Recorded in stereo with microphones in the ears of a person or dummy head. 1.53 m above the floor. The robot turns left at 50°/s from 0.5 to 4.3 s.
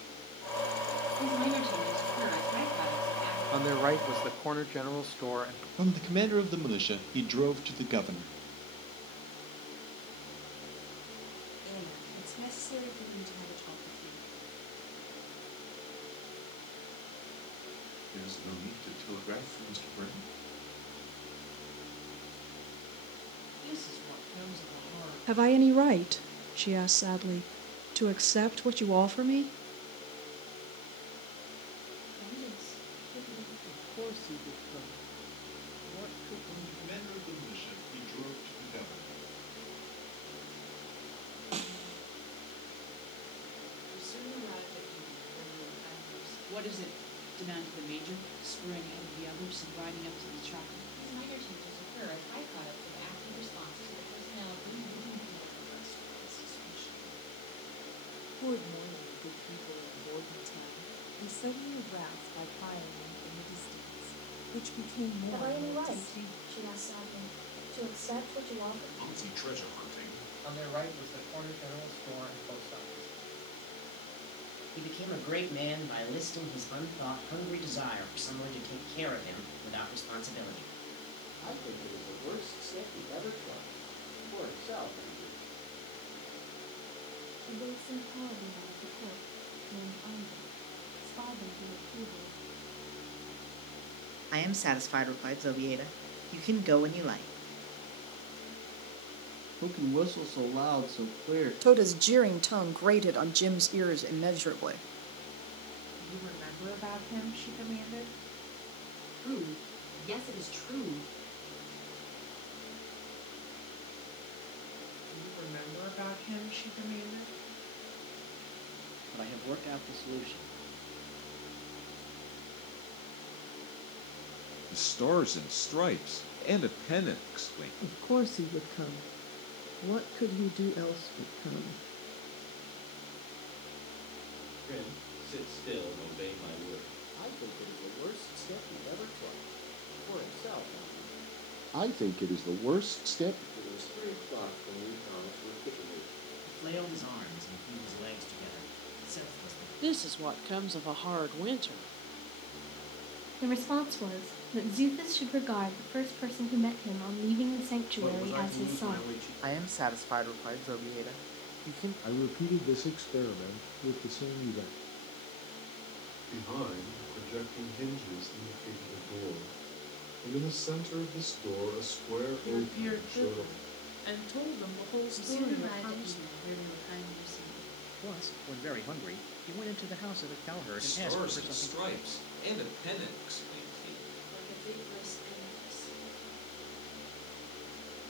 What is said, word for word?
On their right was the corner general store. From the commander of the militia, he drove to the governor. It's necessary for me to have a talk with you. There's no need to telegraph for Mister Burton. This is what comes of the heart. Have I any right, she asked sadly, to accept what you offer me? Of course you did come. What could the commander of the militia he drove to the governor? We soon arrived at Eden. What is it? Demanded the major, spurring ahead of the others and riding up to the chopper. These minor changes occur as byproducts of active responses to the personality and Toward morning, the good people of Bordentown, they suddenly aroused by firing in the distance, which became more and more distinct. She asked sadly, to accept what you offer. Clumsy treasure hunting. On their right was the corner general store and post office. He became a great man by listing his unthought, hungry desire for someone to take care of him without responsibility. I think it was the worst step he ever took. For himself, anyway. A very simple man of the court, named Andre, responded to approval. I am satisfied, replied Zobeida. You can go when you like. Who can whistle so loud, so clear? Toda's jeering tone grated on Jim's ears immeasurably. Do you remember about him? She demanded. True. Yes, it is true. Do you remember about him? She demanded. But I have worked out the solution. The stars and stripes, and a pennant, exclaimed. Of course he would come. What could he do else but come? Trim, sit still and obey my word. I think it is the worst step he ever took. For himself, I think it is the worst step. It was three o'clock when we Thomas were Piccadilly. He flailed his arms and threw his legs together. This is what comes of a hard winter. The response was that Xuthus should regard the first person who met him on leaving the sanctuary as his son. I am satisfied, replied Zobeida. You can. I repeated this experiment with the same event. Behind, projecting hinges indicated a door, and in the center of this door, a square opening showed up. And told them the whole story of how Plus, when very hungry, he went into the house of the cowherd and asked for something. Stars and stripes, and a pennant, exclaimed he. Like a vaporous edifice.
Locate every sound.
1.2 s a woman speaking: 5° right, 3 m; by 3.4 s 115° right, 3 m
3.5 s a man speaking: 145° right, 0.7 m; by 5.7 s 175° left, 0.7 m
5.8 s a man speaking: 25° right (ahead or behind), 0.9 m
11.7 s a woman speaking: 85° left, 1.9 m
18.1 s a man speaking: 60° left (ahead or behind), 4 m
23.6 s a woman speaking: 45° left (ahead or behind), 6.5 m
25.3 s a woman speaking: 40° right (ahead or behind), 0.5 m
32.2 s a woman speaking: 55° left (ahead or behind), 3 m
33.6 s a woman speaking: 20° left (ahead or behind), 1.1 m
36.5 s a man speaking: 40° left (ahead or behind), 7.5 m
41.5 s a snare drum: 35° right (ahead or behind), 0.6 m
43.9 s a woman speaking: 30° left (ahead or behind), 5 m
46.5 s a woman speaking: centre (ahead or behind), 2.5 m
51.0 s a woman speaking: 25° left (ahead or behind), 6 m
54.6 s a woman speaking: 80° left, 2.5 m
58.4 s a woman speaking: 50° left (ahead or behind), 1.3 m
65.3 s a woman speaking: 30° right (ahead or behind), 3 m
69.0 s a man speaking: 85° left, 3 m
70.4 s a man speaking: 15° left (ahead or behind), 7.5 m
74.8 s a man speaking: 45° left (ahead or behind), 4.5 m
81.4 s a man speaking: 20° left (ahead or behind), 4 m
87.5 s a woman speaking: 20° right (ahead or behind), 1.7 m
94.3 s a man speaking: 55° right (ahead or behind), 0.9 m
99.6 s a man speaking: 50° right (ahead or behind), 0.9 m
101.6 s a woman speaking: 60° right (ahead or behind), 0.6 m
106.0 s a woman speaking: centre (ahead or behind), 3 m
109.2 s a woman speaking: 5° left (ahead or behind), 6 m
115.1 s a woman speaking: 60° left (ahead or behind), 3.5 m
119.1 s a man speaking: 45° right (ahead or behind), 1.1 m
124.7 s a man speaking: 65° left (ahead or behind), 0.5 m
127.8 s a woman speaking: 70° left (ahead or behind), 0.6 m
134.7 s a man speaking: 5° left (ahead or behind), 4.5 m
137.2 s a man speaking: 65° left (ahead or behind), 0.9 m
141.7 s a man speaking: 15° right (ahead or behind), 0.5 m
143.5 s a man speaking: 35° left (ahead or behind), 4 m
146.5 s a man speaking: 85° left, 2 m
149.8 s a woman speaking: 25° right (ahead or behind), 0.5 m
153.4 s a woman speaking: 5° right (ahead or behind), 1.5 m
158.0 s a man speaking: 85° left, 1.6 m
159.4 s a man speaking: 25° right (ahead or behind), 0.6 m
162.0 s a man speaking: 70° left (ahead or behind), 0.6 m
166.3 s a man speaking: 15° left (ahead or behind), 4.5 m
172.4 s a woman speaking: 85° left, 1.7 m
175.2 s a woman speaking: 65° left (ahead or behind), 3 m
178.0 s a man speaking: 15° left (ahead or behind), 0.7 m
180.8 s a man speaking: 75° left (ahead or behind), 4 m
184.3 s a woman speaking: 55° left (ahead or behind), 5 m